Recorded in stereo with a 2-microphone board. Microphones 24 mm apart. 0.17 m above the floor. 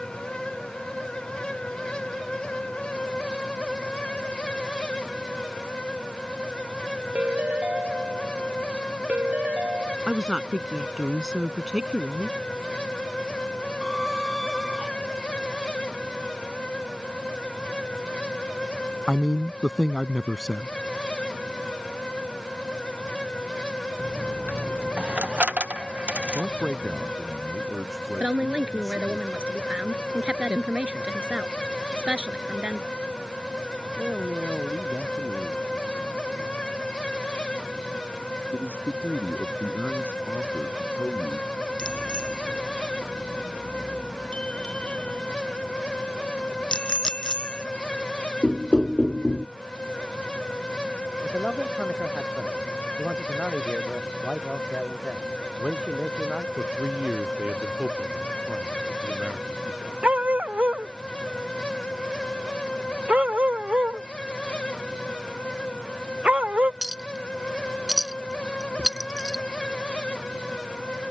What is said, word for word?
I was not thinking of doing so particularly. I mean, the thing I've never said. Don't break out. But only Link knew where the woman was to be found, and kept that information to himself, especially from Denver. Well, well, leave that to me. It is the duty of the earnest author to tell you. If the novel Kaneko had finished, he wanted to marry Deirdre right off there and then. When she lived in that? For three years they had been hoping and praying that the Americans would come.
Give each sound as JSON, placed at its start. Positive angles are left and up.
{"t": 7.2, "sound": "a ringtone", "side_deg": -85}
{"t": 10.1, "sound": "a woman speaking", "side_deg": -35}
{"t": 13.8, "sound": "a squeak", "side_deg": 0}
{"t": 19.1, "sound": "a man speaking", "side_deg": 15}
{"t": 24.0, "sound": "a dropped coin", "side_deg": -90}
{"t": 26.3, "sound": "a man speaking", "side_deg": 10}
{"t": 28.2, "sound": "a woman speaking", "side_deg": -55}
{"t": 34.0, "sound": "a man speaking", "side_deg": 45}
{"t": 38.5, "sound": "a man speaking", "side_deg": 55}
{"t": 41.8, "sound": "a bicycle bell", "side_deg": 40}
{"t": 48.4, "sound": "knocking", "side_deg": 45}
{"t": 51.2, "sound": "a man speaking", "side_deg": 40}
{"t": 56.6, "sound": "a man speaking", "side_deg": -65}
{"t": 60.0, "sound": "a dog barking", "side_deg": -60}
{"t": 66.8, "sound": "a clink", "side_deg": -30}